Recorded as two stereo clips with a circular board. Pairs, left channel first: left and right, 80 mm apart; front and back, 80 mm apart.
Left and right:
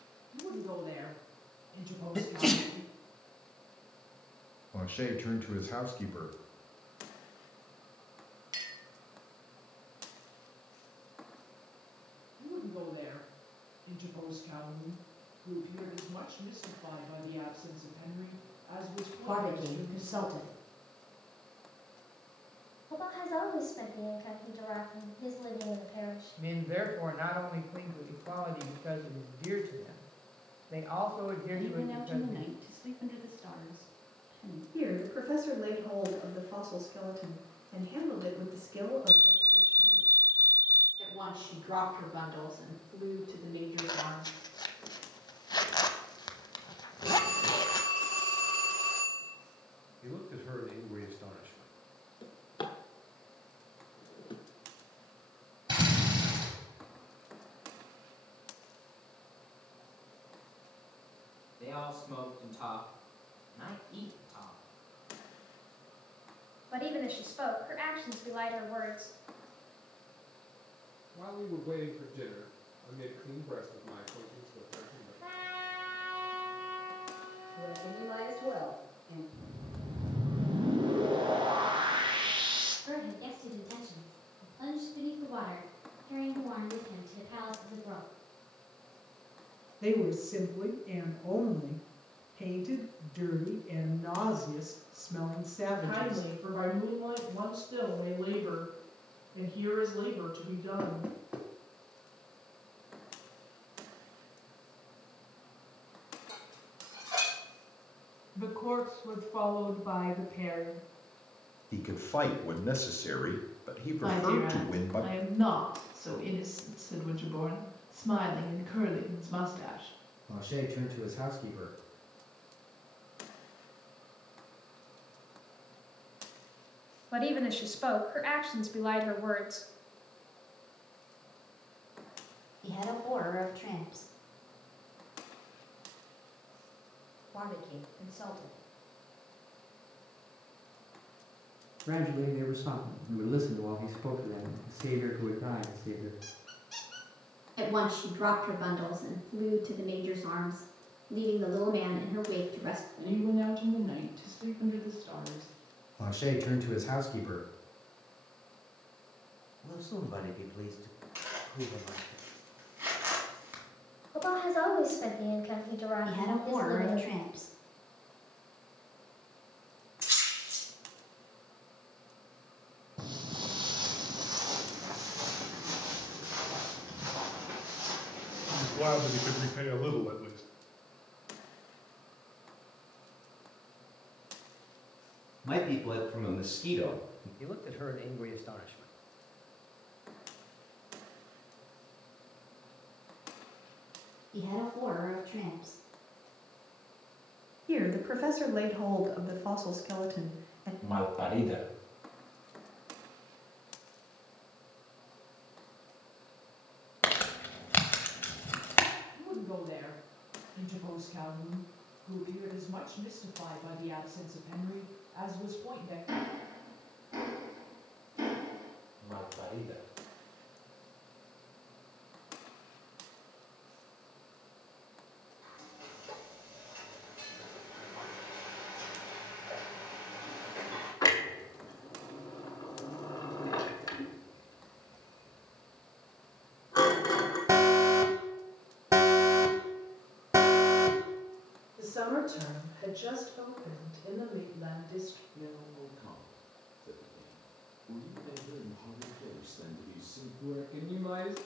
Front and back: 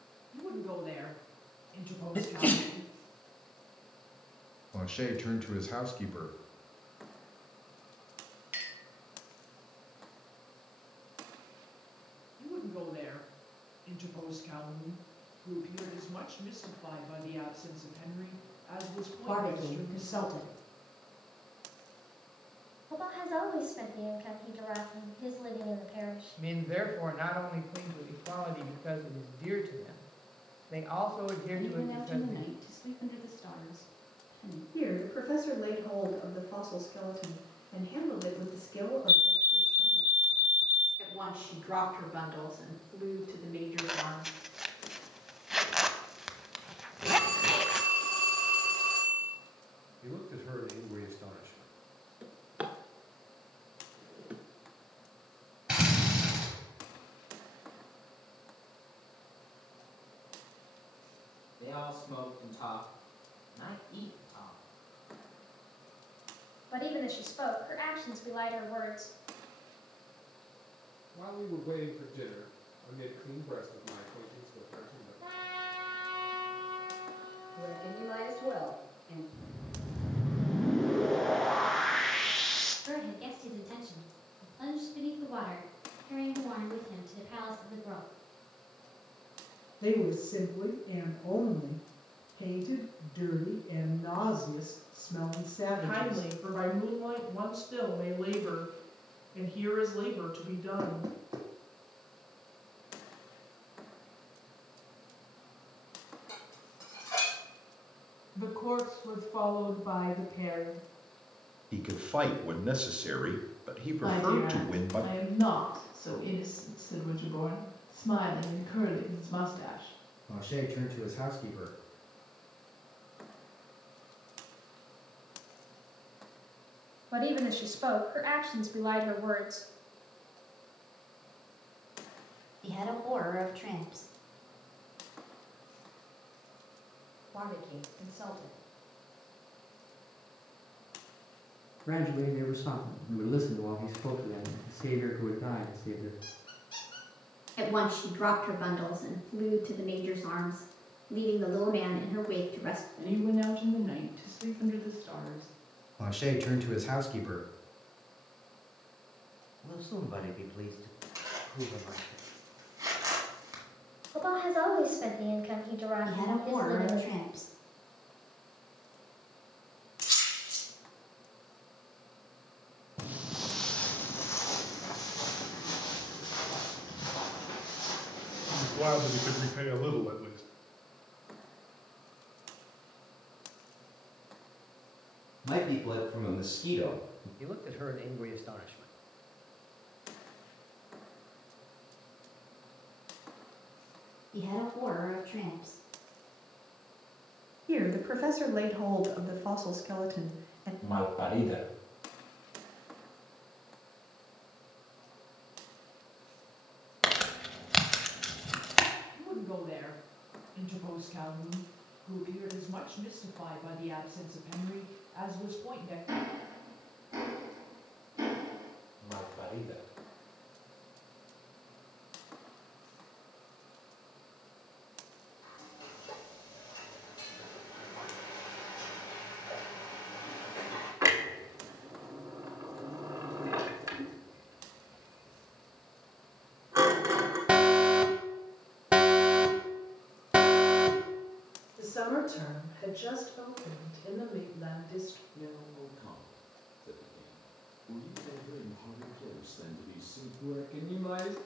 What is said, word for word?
You wouldn't go there, interposed Malcolm. Planchet turned to his housekeeper. You wouldn't go there, interposed Calhoun, who appeared as much mystified by the absence of Henry as was Barbicane consulted. Papa has always spent the income he derived from his living in the parish. Men therefore not only cling to equality because it is dear to them, they also adhere to it because out in the night to sleep under the stars. And here, the professor laid hold of the fossil skeleton and handled it with the skill of a dexterous showman. At once she dropped her bundles and flew to the major's arms. He looked at her in angry astonishment. They all smoked and talked, and I eat talk. But even as she spoke, her actions belied her words. While we were waiting for dinner, I made a clean breast of my acquaintance with Reginald. Reckon you might as well. And Bert had guessed his intention and plunged beneath the water, carrying the wine with him to the palace of the grove. They were simply and only painted, dirty, and nauseous smelling savages. Kindly, for by moonlight one still may labor, and here is labor to be done. The corpse was followed by the parrot. He could fight when necessary, but he preferred to win by... I am not so innocent, said Winterbourne, smiling and curling his mustache. Planchet turned to his housekeeper. But even as she spoke, her actions belied her words. He had a horror of tramps. Barbicane consulted. Gradually they were softened and would listen while he spoke to them, the savior who had died to save her. At once she dropped her bundles and flew to the major's arms, leaving the little man in her wake to rest. And he went out in the night to sleep under the stars. Planchet turned to his housekeeper. Will somebody be pleased to prove a market? Papa has always spent the income he derived from his living. He had a horror of tramps. He was glad that he could repay a little at least. Might be bled from a mosquito. He looked at her in angry astonishment. He had a horror of tramps. Here, the professor laid hold of the fossil skeleton and... Malparida. You wouldn't go there, interposed Calhoun, who appeared as much mystified by the absence of Henry as was Poindexter. Malparida. The summer term had just opened in the Maitland district. Now, come, said the king. Were you ever in harder place than to be seen? Reckon you might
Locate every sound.
0.3 s a woman speaking: 100° right, 3 m; by 2.9 s 55° right, 3.5 m
2.1 s a sneeze: 10° left, 1.0 m
4.7 s a man speaking: 70° left, 1.1 m
8.5 s a clink: 120° right, 1.3 m
12.4 s a woman speaking: 90° right, 2.5 m
19.3 s a woman speaking: 35° right, 2 m
22.9 s a woman speaking: 110° left, 1.6 m
26.4 s a man speaking: 110° right, 1.3 m
31.5 s a woman speaking: 25° right, 2 m
34.7 s a woman speaking: 40° right, 3 m
39.1 s a fire alarm: 125° left, 2.5 m
41.0 s a woman speaking: 105° right, 3.5 m
43.8 s a zipper: 95° left, 0.5 m
47.0 s a phone ringing: 25° right, 3 m
50.0 s a man speaking: 145° right, 1.4 m
52.2 s a drawer: 105° left, 0.9 m
55.7 s a drill: 100° right, 4 m
61.6 s a man speaking: 10° right, 3.5 m
66.7 s a woman speaking: 25° right, 1.9 m
71.1 s a man speaking: 50° right, 3.5 m
75.2 s a trumpet: 155° right, 1.2 m
77.6 s a woman speaking: 80° right, 4 m
79.3 s a whoosh: 90° right, 0.8 m
82.9 s a woman speaking: 100° right, 2 m
89.8 s a woman speaking: 5° right, 2 m
95.7 s a woman speaking: 95° right, 3.5 m
100.8 s knocking: 160° right, 1.2 m
106.3 s dishes clattering: 50° right, 4.5 m
108.3 s a woman speaking: 30° left, 2.5 m
111.7 s a man speaking: 110° left, 1.1 m
114.0 s a woman speaking: 5° right, 2.5 m
120.3 s a man speaking: 50° right, 3.5 m
127.1 s a woman speaking: 175° right, 1.3 m
132.6 s a woman speaking: 95° left, 1.7 m
137.3 s a woman speaking: 155° left, 1.5 m
141.9 s a man speaking: 45° right, 2 m
146.2 s a squeak: straight ahead, 1.7 m
147.6 s a woman speaking: 65° right, 3.5 m
153.0 s a woman speaking: 115° right, 3 m
156.0 s a man speaking: 90° left, 1.2 m
159.6 s a man speaking: 60° left, 1.6 m
161.2 s a zipper: 145° right, 1.8 m
164.1 s a woman speaking: 120° left, 1.6 m
166.1 s a woman speaking: 20° left, 2.5 m
170.0 s a splash: 30° right, 4.5 m
173.0 s footsteps: 120° right, 0.6 m; by 179.5 s 25° right, 4 m
178.5 s a man speaking: 150° left, 0.9 m
185.4 s a man speaking: 20° left, 3 m
187.4 s a man speaking: 135° left, 1.0 m
194.3 s a woman speaking: 55° right, 3.5 m
197.7 s a woman speaking: 140° right, 1.4 m
200.8 s a man speaking: 15° left, 1.5 m
207.0 s crumpling: 80° left, 0.8 m
209.2 s a woman speaking: 120° right, 1.8 m
216.1 s ticking: 135° right, 1.8 m
219.0 s a man speaking: 55° right, 2.5 m
225.4 s frying: 30° right, 4 m
231.0 s a clunk: 130° left, 1.1 m
237.5 s an alarm: 115° right, 0.9 m
241.8 s a woman speaking: 55° right, 4.5 m
245.3 s a man speaking: 45° right, 4.5 m
250.4 s a woman speaking: 85° right, 2.5 m